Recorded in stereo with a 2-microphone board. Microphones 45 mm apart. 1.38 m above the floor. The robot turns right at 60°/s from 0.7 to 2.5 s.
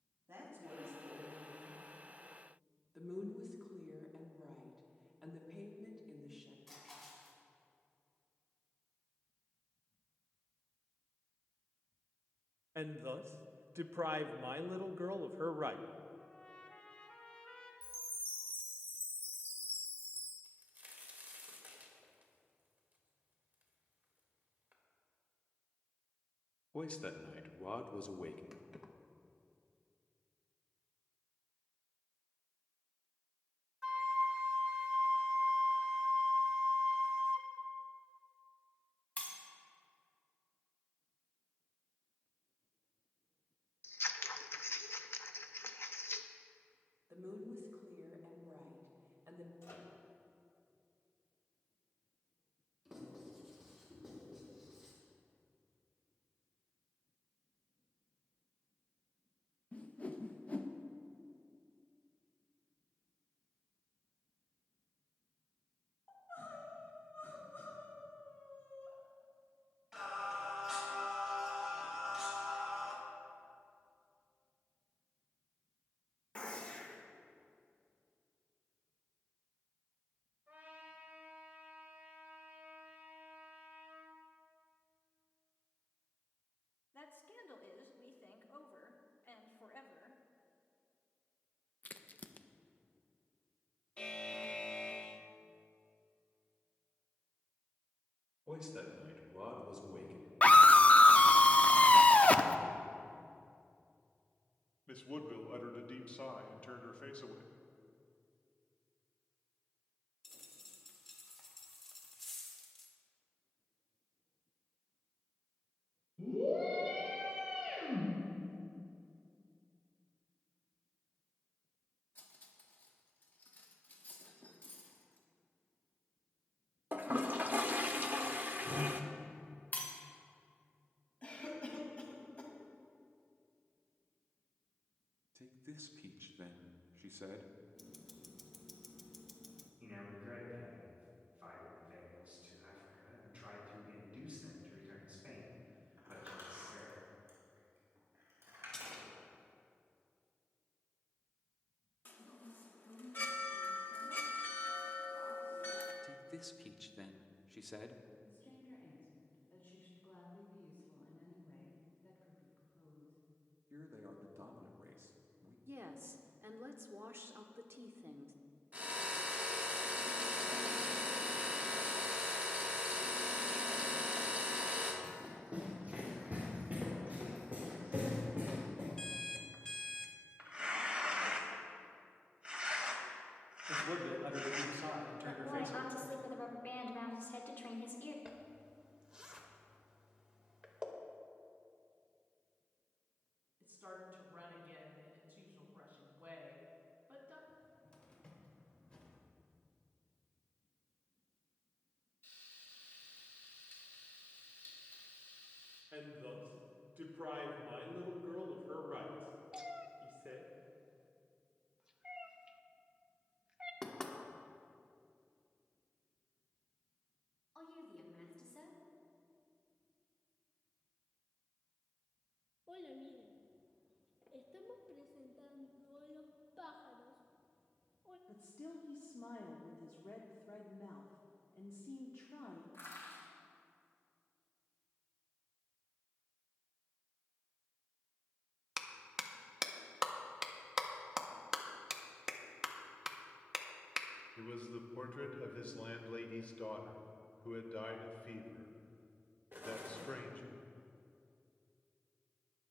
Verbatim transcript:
That's wasteful. The moon was clear and bright, and the pavement in the shadow. And thus deprive my little girl of her right. Twice that night, Rod was awakened. The moon was clear and bright, and the That scandal is, we think, over and forever. Twice that night, Rod was awakened. Miss Woodville uttered a deep sigh and turned her face away. Take this peach, then, she said. You know, Greg had fired vehicles to Africa and tried to induce them to return to Spain, but she was scared. Take this peach, then, she said. The stranger answered that she should gladly be useful in any way that could be proposed. Here they are the dominant race. We... Yes, and let's wash up the tea things. Miss Woodville uttered a deep sigh and turned her face away. Boy ought to sleep with a rubber band around his head to train his ear. It started to run again in its usual rushing way, but uh, and thus deprive my little girl of her rights, he said. Are you the young master, sir? Hola, miren. Estamos presentando a los pájaros. But still he smiled with his red thread mouth and seemed trying. It was the portrait of his landlady's daughter, who had died of fever. That stranger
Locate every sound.
0.3 s a woman speaking: 115° right, 3 m; by 1.8 s 50° right, 3 m
3.0 s a woman speaking: 10° right (ahead or behind), 1.3 m
6.7 s a splash: 10° left (ahead or behind), 5 m
12.8 s a woman speaking: 70° right (ahead or behind), 0.6 m
16.2 s a trumpet: 25° left (ahead or behind), 1.2 m
17.8 s a chime: 55° left (ahead or behind), 3 m
20.4 s a crack: 40° right (ahead or behind), 1.7 m
26.7 s a man speaking: 25° left (ahead or behind), 0.7 m
28.5 s keys jangling: 10° right (ahead or behind), 0.8 m
33.8 s a flute: 20° right (ahead or behind), 1.0 m
39.2 s breaking glass: 30° left (ahead or behind), 2.5 m
43.8 s scissors: 55° left (ahead or behind), 0.5 m
47.1 s a woman speaking: 75° right (ahead or behind), 1.8 m
49.6 s a microwave: 75° left (ahead or behind), 1.7 m
52.9 s writing: 10° right (ahead or behind), 4.5 m
59.7 s a whoosh: 30° left (ahead or behind), 0.7 m
66.1 s crying: 55° left (ahead or behind), 2.5 m
69.9 s singing: 10° right (ahead or behind), 5 m
76.3 s a gunshot: 25° left (ahead or behind), 1.3 m
80.5 s a trumpet: 45° right (ahead or behind), 1.8 m
86.9 s a woman speaking: 45° left (ahead or behind), 1.0 m
91.8 s a crack: 35° left (ahead or behind), 0.5 m
94.0 s a buzzer: 25° left (ahead or behind), 1.0 m
98.5 s a man speaking: 15° right (ahead or behind), 2 m
100.4 s a scream: 30° left (ahead or behind), 0.6 m
104.9 s a man speaking: 30° left (ahead or behind), 1.1 m
110.2 s a dropped coin: 5° left (ahead or behind), 1.7 m
116.2 s a scream: centre (ahead or behind), 3 m
122.2 s cutlery clinking: 45° left (ahead or behind), 1.7 m
126.9 s a toilet flushing: 40° right (ahead or behind), 0.7 m
129.7 s breaking glass: 40° left (ahead or behind), 2 m
131.2 s a cough: 30° left (ahead or behind), 2.5 m
135.3 s a man speaking: 65° right (ahead or behind), 0.8 m
137.8 s ticking: centre (ahead or behind), 1.0 m
139.8 s a man speaking: 30° right (ahead or behind), 4.5 m
146.0 s crumpling: 80° right, 4.5 m
148.7 s a splash: 15° left (ahead or behind), 2.5 m
152.1 s a chime: 45° left (ahead or behind), 1.1 m
156.0 s a man speaking: centre (ahead or behind), 0.8 m
158.2 s a woman speaking: 50° left (ahead or behind), 2.5 m
163.7 s a man speaking: 75° right (ahead or behind), 1.3 m
165.7 s a woman speaking: 60° right (ahead or behind), 1.0 m
168.7 s a drill: 35° right (ahead or behind), 1.4 m
175.0 s running footsteps: 30° right (ahead or behind), 3.5 m; by 178.9 s 50° right (ahead or behind), 5.5 m
179.0 s an alarm clock: 15° left (ahead or behind), 1.1 m
180.4 s tearing paper: 30° right (ahead or behind), 1.4 m
183.7 s a man speaking: 55° right (ahead or behind), 1.7 m
185.2 s a woman speaking: 45° left (ahead or behind), 1.7 m
188.2 s a zipper: 20° right (ahead or behind), 1.3 m
193.6 s a woman speaking: 45° right (ahead or behind), 3.5 m
197.5 s a cupboard door: 25° left (ahead or behind), 2.5 m
202.2 s frying: 55° left (ahead or behind), 3.5 m
205.9 s a woman speaking: 40° right (ahead or behind), 1.4 m
209.5 s a cat meowing: 20° right (ahead or behind), 0.6 m
213.8 s knocking: 15° left (ahead or behind), 1.1 m
217.6 s a woman speaking: 20° left (ahead or behind), 3 m
222.7 s a child speaking: 10° right (ahead or behind), 0.7 m
228.3 s a woman speaking: 75° left (ahead or behind), 0.9 m
232.7 s crushing: 75° left (ahead or behind), 4.5 m
238.8 s a clap: 10° right (ahead or behind), 0.8 m
244.4 s a man speaking: 35° left (ahead or behind), 1.2 m
249.5 s an explosion: 55° right (ahead or behind), 1.7 m